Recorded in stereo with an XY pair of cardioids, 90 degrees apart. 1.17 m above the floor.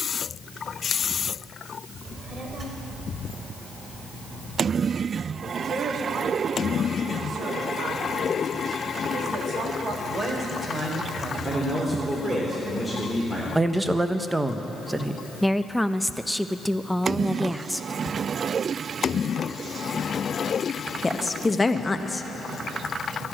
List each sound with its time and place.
2.0 s a child speaking: 45° right, 2.5 m; by 5.4 s 35° right, 5.5 m
5.5 s a woman speaking: 65° right, 3 m
10.0 s a man speaking: 30° right, 4 m
11.4 s a man speaking: 20° right, 4 m
13.6 s a man speaking: 15° right, 1.0 m
15.4 s a woman speaking: straight ahead, 0.7 m
21.0 s a woman speaking: 25° left, 1.0 m